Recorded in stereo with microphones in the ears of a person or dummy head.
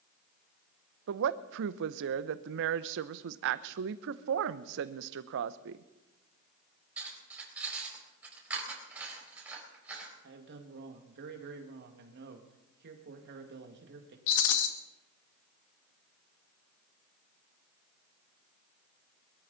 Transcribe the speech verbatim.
"But what proof was there that the marriage service was actually performed?" said Mister Crosby. "I have done wrong, very, very wrong, I know. Herefore, Arabella hid her face."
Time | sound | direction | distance
1.1 | a woman speaking | 65° right (ahead or behind) | 0.7 m
7.0 | cutlery clinking | 10° right (ahead or behind) | 4.5 m
10.2 | a man speaking | 65° right (ahead or behind) | 1.8 m
14.3 | a rattle | 65° left (ahead or behind) | 1.2 m